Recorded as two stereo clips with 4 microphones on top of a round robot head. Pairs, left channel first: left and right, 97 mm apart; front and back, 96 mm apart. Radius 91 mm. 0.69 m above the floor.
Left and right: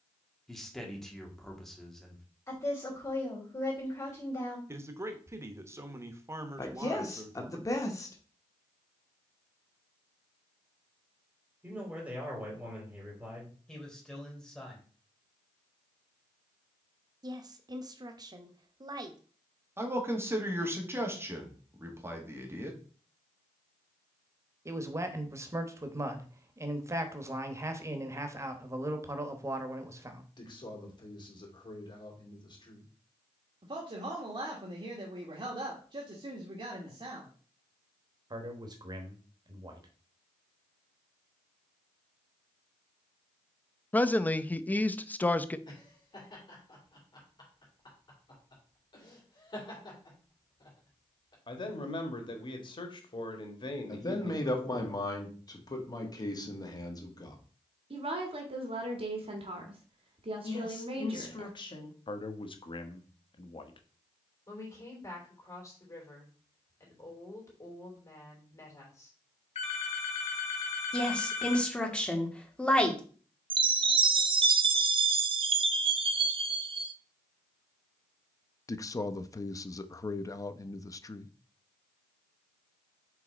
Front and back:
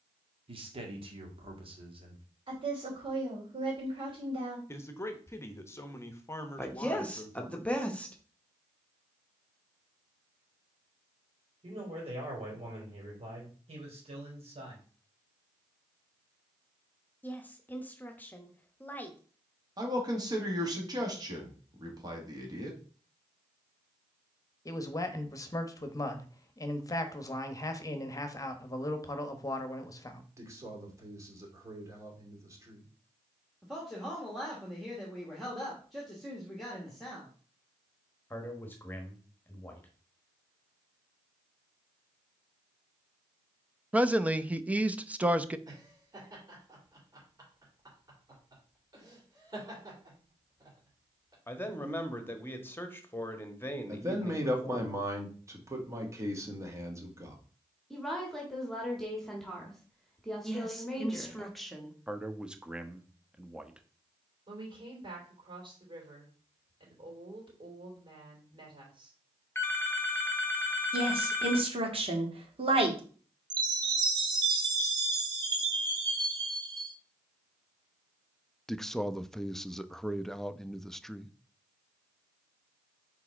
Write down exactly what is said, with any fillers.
He's steady to your purposes and At this Okoyo, who had been crouching down, It is a great pity that so many farmers' But wives yes, are uh, the best. "You know where they are, white woman," he replied. He was still inside. Yes, instruction. Light. I will consider your suggestion, replied the idiot. It was wet and besmirched with mud, and in fact was lying half in and half out of a little puddle of water when it was found. Dick saw the faces that hurried out into the street. The folks at home will laugh when they hear that we were held up just as soon as we got into sound. Carter was grim and white. Presently, he eased Star's ga- I then remembered that we had searched for it in vain I the then evening made up my before. mind to put my case in the hands of God. He writhed like those latter-day centaurs, the Australian Yes, ranger, and instruction. Carter was grim and white. When we came back across the river, an old, old man met us. Yes, instruction. Light. Dick saw the faces that hurried out into the street.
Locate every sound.
0.5 s a man speaking: 175° left, 1.8 m
2.5 s a woman speaking: 150° left, 3 m
4.7 s a man speaking: 45° right, 0.8 m
6.6 s a woman speaking: 65° left, 1.1 m
11.6 s a man speaking: 160° right, 3 m
13.7 s a man speaking: 175° left, 3 m
17.2 s a woman speaking: 65° right, 0.9 m
19.8 s a man speaking: 145° right, 1.7 m
24.6 s a man speaking: 40° right, 0.9 m
30.4 s a man speaking: 125° left, 2 m
33.6 s a man speaking: 90° right, 1.4 m
38.3 s a man speaking: 65° right, 1.1 m
43.9 s a man speaking: 130° left, 0.5 m
45.7 s laughter: 130° left, 2.5 m
51.5 s a man speaking: 65° left, 1.3 m
53.9 s a man speaking: 125° left, 1.7 m
57.9 s a woman speaking: 90° right, 1.4 m
60.4 s a woman speaking: 85° left, 1.4 m
62.1 s a man speaking: 100° left, 0.9 m
64.5 s a woman speaking: 145° left, 3 m
69.5 s a phone ringing: 65° left, 1.0 m
70.9 s a woman speaking: 170° left, 1.6 m
73.5 s a chime: 125° right, 0.6 m
78.7 s a man speaking: 80° left, 0.5 m